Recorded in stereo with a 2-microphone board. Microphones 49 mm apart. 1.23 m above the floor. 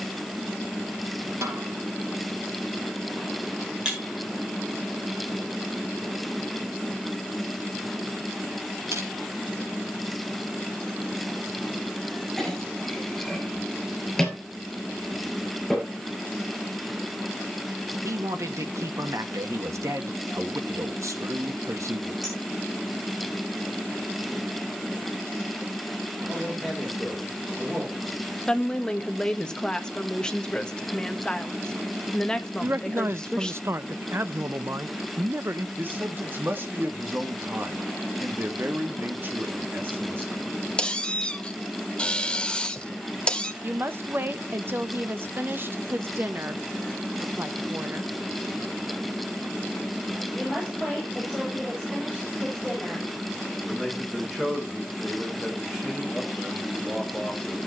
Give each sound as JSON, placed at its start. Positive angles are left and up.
{"t": 1.4, "sound": "a snare drum", "side_deg": -75, "distance_m": 5.0}
{"t": 3.9, "sound": "breaking glass", "side_deg": -15, "distance_m": 7.0}
{"t": 8.9, "sound": "crushing", "side_deg": -65, "distance_m": 4.0}
{"t": 12.4, "sound": "a clink", "side_deg": 10, "distance_m": 10.0}
{"t": 18.0, "sound": "a man speaking", "side_deg": -80, "distance_m": 1.8}
{"t": 22.2, "sound": "a clink", "side_deg": -5, "distance_m": 10.0}
{"t": 26.3, "sound": "a man speaking", "side_deg": -5, "distance_m": 5.0}
{"t": 28.5, "sound": "a woman speaking", "side_deg": 15, "distance_m": 1.2}
{"t": 32.6, "sound": "a man speaking", "side_deg": -55, "distance_m": 0.7}
{"t": 35.8, "sound": "a man speaking", "side_deg": -45, "distance_m": 1.8}
{"t": 40.8, "sound": "a squeak", "side_deg": 20, "distance_m": 0.9}
{"t": 43.6, "sound": "a woman speaking", "side_deg": -45, "distance_m": 0.8}
{"t": 50.3, "sound": "a woman speaking", "side_deg": -10, "distance_m": 7.5}
{"t": 53.6, "sound": "a man speaking", "side_deg": -10, "distance_m": 5.0}